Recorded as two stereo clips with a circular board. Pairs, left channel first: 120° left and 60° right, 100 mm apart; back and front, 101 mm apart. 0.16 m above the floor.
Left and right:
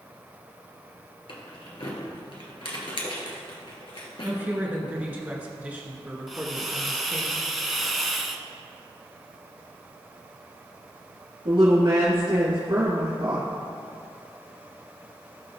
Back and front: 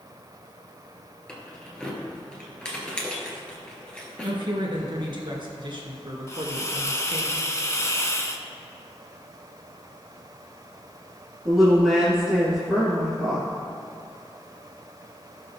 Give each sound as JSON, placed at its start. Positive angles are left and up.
{"t": 1.3, "sound": "keys jangling", "azimuth_deg": 100, "distance_m": 2.5}
{"t": 4.2, "sound": "a woman speaking", "azimuth_deg": 5, "distance_m": 1.9}
{"t": 6.3, "sound": "a hiss", "azimuth_deg": -145, "distance_m": 0.7}
{"t": 11.4, "sound": "a woman speaking", "azimuth_deg": -85, "distance_m": 3.0}